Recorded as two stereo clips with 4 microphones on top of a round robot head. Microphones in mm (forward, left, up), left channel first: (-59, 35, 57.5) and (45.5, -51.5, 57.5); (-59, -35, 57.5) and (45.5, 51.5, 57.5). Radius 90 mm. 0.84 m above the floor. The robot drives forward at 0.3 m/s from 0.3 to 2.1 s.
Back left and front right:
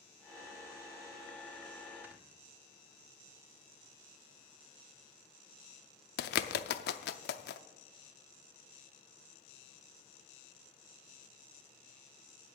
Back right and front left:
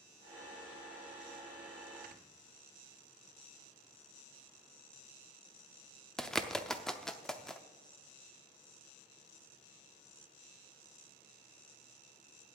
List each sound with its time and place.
2.0 s snoring: 40° left, 1.8 m
6.2 s a bird: 135° left, 0.5 m